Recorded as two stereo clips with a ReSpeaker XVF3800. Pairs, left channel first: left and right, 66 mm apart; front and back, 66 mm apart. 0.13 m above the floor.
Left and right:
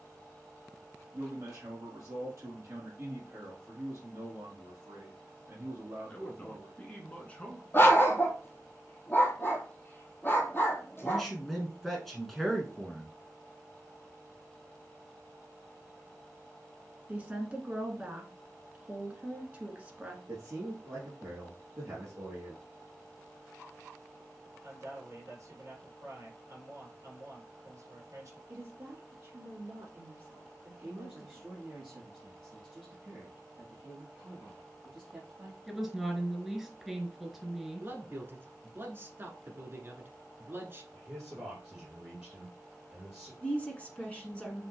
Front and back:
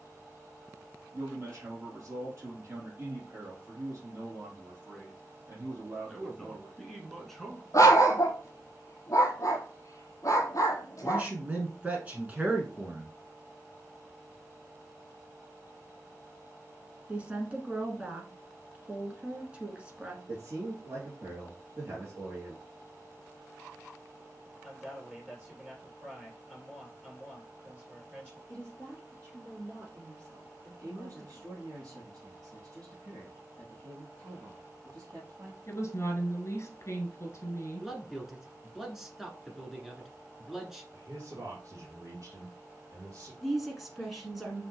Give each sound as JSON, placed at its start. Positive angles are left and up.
{"t": 1.1, "sound": "a man speaking", "azimuth_deg": -135, "distance_m": 3.5}
{"t": 6.1, "sound": "a man speaking", "azimuth_deg": 80, "distance_m": 1.1}
{"t": 7.7, "sound": "a dog barking", "azimuth_deg": 35, "distance_m": 1.0}
{"t": 11.0, "sound": "a man speaking", "azimuth_deg": 175, "distance_m": 1.1}
{"t": 17.1, "sound": "a woman speaking", "azimuth_deg": -135, "distance_m": 1.3}
{"t": 20.3, "sound": "a man speaking", "azimuth_deg": -140, "distance_m": 2.0}
{"t": 24.6, "sound": "a man speaking", "azimuth_deg": -120, "distance_m": 3.0}
{"t": 28.5, "sound": "a woman speaking", "azimuth_deg": -140, "distance_m": 3.5}
{"t": 30.8, "sound": "a man speaking", "azimuth_deg": -150, "distance_m": 2.5}
{"t": 35.7, "sound": "a woman speaking", "azimuth_deg": -5, "distance_m": 1.4}
{"t": 37.8, "sound": "a man speaking", "azimuth_deg": -100, "distance_m": 1.2}
{"t": 40.9, "sound": "a man speaking", "azimuth_deg": -155, "distance_m": 3.0}
{"t": 43.4, "sound": "a woman speaking", "azimuth_deg": 95, "distance_m": 1.3}